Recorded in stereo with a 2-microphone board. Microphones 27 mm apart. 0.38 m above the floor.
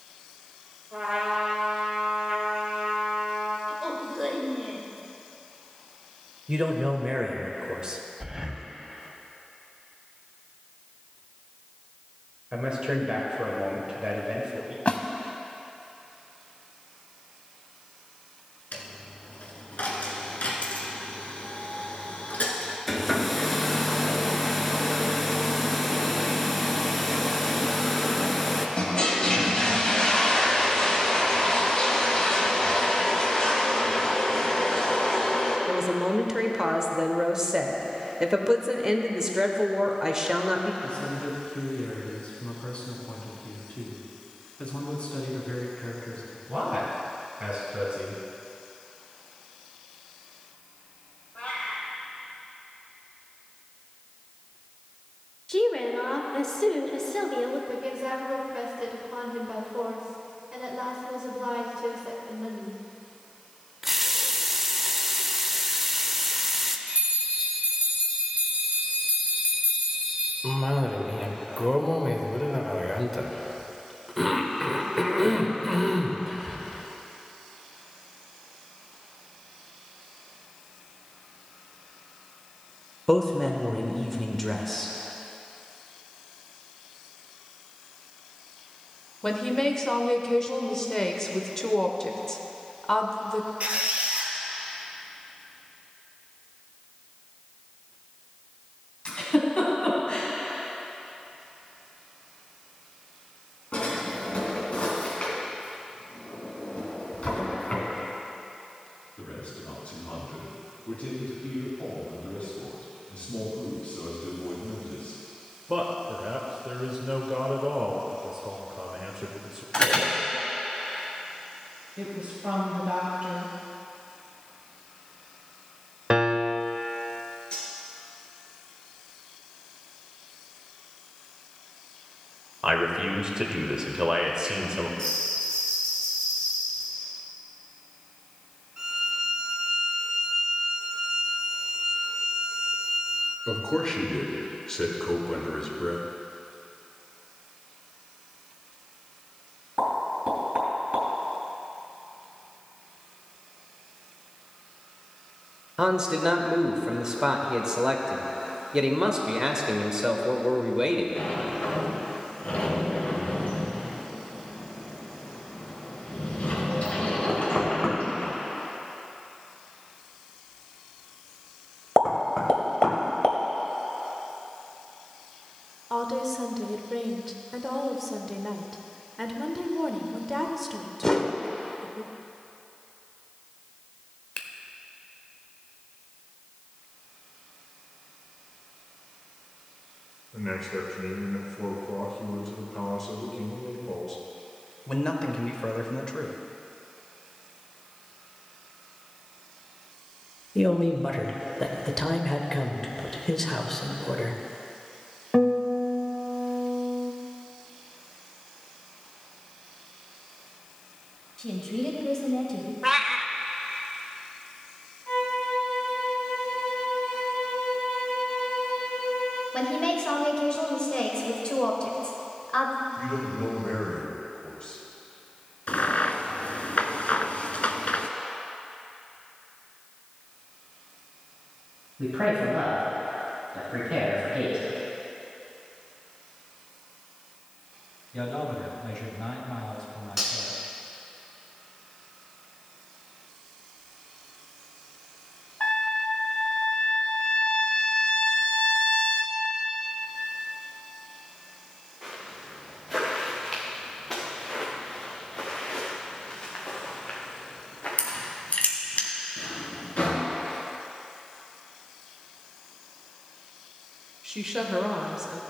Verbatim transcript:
Oh, goodness. You don't know Marion, of course. I must turn back for a moment to that eventful evening. There was a momentary pause, then Rose said, "If it puts an end to this dreadful war, I shall not be..." Personal point of view, too, as one would study the varied characters. Why? asked Betsy. She ran off as soon as Sylvia looked. But Gonzaga pressed it upon him by force, and at last was obliged to accept the money. Madre mía, cómo me duele la garganta. Both men were in evening dress. When he makes only occasional mistakes with two objects, add the... were taken to Peter Paul under escort, in small groups so as to avoid notice. But perhaps there is no God at all, this Hong Kong answered with this. It was from the doctor. I refused to do this until I had seen some... Of course you did, said Cope under his breath. Hans did not move from the spot he had selected, yet he must be asking himself, what were we waiting for? All day Sunday it rained, and all of Sunday night, and Monday morning when Daddy started to work, The next afternoon at four o'clock he went to the palace of the King of Naples. When nothing can be further from the truth. He only muttered that the time had come to put his house in order. She entreated Personetti. When he makes only occasional mistakes with two objects, um... You don't know Marion, of course. We pray for love, but prepare for hate. The odometer measured nine miles per my car. She shut her eyes and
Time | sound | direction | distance
0.9 | a trumpet | 35° right (ahead or behind) | 1.7 m
3.7 | a woman speaking | 5° right (ahead or behind) | 1.5 m
6.5 | a man speaking | 35° right (ahead or behind) | 1.0 m
8.2 | breathing | 20° right (ahead or behind) | 0.9 m
12.5 | a man speaking | 40° right (ahead or behind) | 1.9 m
14.8 | a splash | 55° left (ahead or behind) | 0.7 m
18.7 | a dropped coin | 80° left | 1.2 m
22.9 | a hair dryer | 5° left (ahead or behind) | 0.9 m
28.8 | a toilet flushing | 40° left (ahead or behind) | 1.7 m
35.7 | a woman speaking | 25° right (ahead or behind) | 0.9 m
40.8 | a man speaking | 50° left (ahead or behind) | 2.5 m
46.5 | a man speaking | 45° right (ahead or behind) | 3.5 m
51.4 | a cat meowing | 60° left (ahead or behind) | 3.5 m
55.5 | a woman speaking | 15° left (ahead or behind) | 0.9 m
57.7 | a woman speaking | 30° right (ahead or behind) | 1.3 m
63.8 | a running tap | 10° right (ahead or behind) | 0.5 m
66.9 | a bell | 70° right (ahead or behind) | 3 m
70.4 | a cough | 5° left (ahead or behind) | 1.0 m
76.3 | whispering | centre (ahead or behind) | 2.0 m
83.1 | a man speaking | 5° left (ahead or behind) | 0.8 m
89.2 | a woman speaking | 20° left (ahead or behind) | 0.9 m
93.6 | a squeak | 65° right (ahead or behind) | 1.4 m
99.0 | a giggle | 45° left (ahead or behind) | 2.5 m
103.7 | a drawer | 55° left (ahead or behind) | 2.5 m
109.2 | a man speaking | 65° left (ahead or behind) | 3 m
115.7 | a man speaking | 25° right (ahead or behind) | 0.9 m
119.7 | an alarm | 40° left (ahead or behind) | 2.5 m
122.0 | a woman speaking | 55° right (ahead or behind) | 2 m
126.1 | a piano | 35° right (ahead or behind) | 0.6 m
127.5 | cutlery clinking | 35° left (ahead or behind) | 4 m
132.6 | a man speaking | 35° right (ahead or behind) | 1.1 m
135.0 | a bell | 30° left (ahead or behind) | 2.5 m
138.8 | a violin | 20° right (ahead or behind) | 0.7 m
143.5 | a man speaking | 20° left (ahead or behind) | 1.2 m
149.8 | a pop | 55° right (ahead or behind) | 3 m
155.8 | a man speaking | 30° right (ahead or behind) | 0.9 m
161.2 | a sliding door | 75° left (ahead or behind) | 3.5 m
167.3 | knocking | 10° left (ahead or behind) | 1.6 m
172.0 | a pop | 45° left (ahead or behind) | 1.0 m
175.9 | a woman speaking | 5° right (ahead or behind) | 0.8 m
181.0 | a whoosh | 20° left (ahead or behind) | 0.8 m
184.4 | a finger snap | 40° left (ahead or behind) | 0.8 m
190.3 | a man speaking | 10° left (ahead or behind) | 1.5 m
194.9 | a man speaking | 30° left (ahead or behind) | 1.0 m
200.6 | a man speaking | 15° left (ahead or behind) | 1.0 m
205.3 | a guitar | 5° left (ahead or behind) | 0.7 m
211.4 | a woman speaking | 20° left (ahead or behind) | 1.7 m
212.8 | a cat meowing | 15° right (ahead or behind) | 0.6 m
215.1 | a violin | 60° left (ahead or behind) | 2.5 m
219.5 | a woman speaking | 40° left (ahead or behind) | 1.4 m
223.0 | a man speaking | 40° left (ahead or behind) | 2.0 m
225.7 | a crack | 75° left (ahead or behind) | 0.6 m
232.0 | a man speaking | 30° right (ahead or behind) | 3 m
238.1 | a man speaking | 30° left (ahead or behind) | 2.5 m
240.2 | cutlery clinking | 10° right (ahead or behind) | 2.5 m
245.6 | a trumpet | 45° left (ahead or behind) | 0.6 m
252.0 | footsteps | 5° right (ahead or behind) | 3 m
258.0 | crushing | 75° left (ahead or behind) | 1.3 m
259.4 | a drawer | 65° left (ahead or behind) | 3 m
264.2 | a woman speaking | 20° right (ahead or behind) | 0.9 m